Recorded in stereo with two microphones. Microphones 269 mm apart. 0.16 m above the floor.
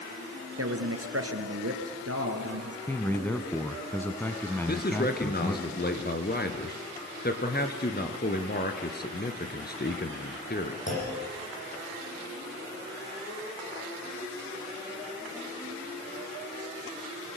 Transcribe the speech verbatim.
There was an expression of a whipped dog. Machinery, therefore, has affected manufacturing. This is recognized as late by writers that perhaps do not fully mark its significance to economic theory.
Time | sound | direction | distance
0.6 | a man speaking | 60° right (ahead or behind) | 3 m
2.9 | a man speaking | 5° left (ahead or behind) | 1.1 m
4.7 | a man speaking | 35° left (ahead or behind) | 2 m
10.9 | a clunk | 45° left (ahead or behind) | 9 m